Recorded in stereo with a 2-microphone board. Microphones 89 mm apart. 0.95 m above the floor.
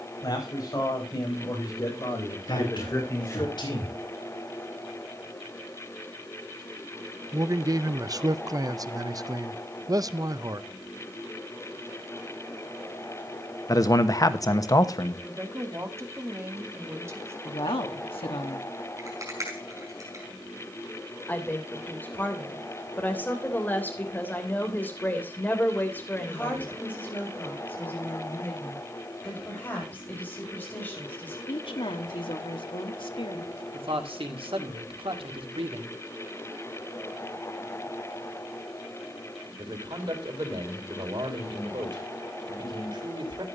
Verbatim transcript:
Last we saw of him or his dead body, it was dripping swift. Morgan gave him a swift glance and then exclaimed, "Bless my heart." "That is one of the habits I must alter." Rebecca walked up the lane and went to the well, said Anna. "I beg the Duke's pardon, but I suffer the less because I know his grace never waits for anybody." The heart of Missus Wilcox was a little heavy, but perhaps it is superstitious. Each man sees over his own spirit. The thought seemed suddenly to clutch at his breathing. But the conduct of the men with alarming in the boat became truly threatening.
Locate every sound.
0.2 s a man speaking: 40° left (ahead or behind), 7 m; by 3.5 s 30° left (ahead or behind), 5 m
2.5 s a man speaking: 55° left (ahead or behind), 9.5 m
7.3 s a man speaking: 40° right (ahead or behind), 0.6 m
13.7 s a man speaking: 40° left (ahead or behind), 1.2 m
15.2 s a woman speaking: 30° right (ahead or behind), 2.5 m
17.4 s a woman speaking: 80° left, 1.3 m
19.0 s a rattle: 35° right (ahead or behind), 5 m
21.3 s a woman speaking: 20° left (ahead or behind), 3 m
26.3 s a woman speaking: 20° left (ahead or behind), 6.5 m
31.5 s a woman speaking: 65° left (ahead or behind), 1.6 m
33.7 s a man speaking: 80° right, 2 m
39.6 s a man speaking: 65° right (ahead or behind), 4.5 m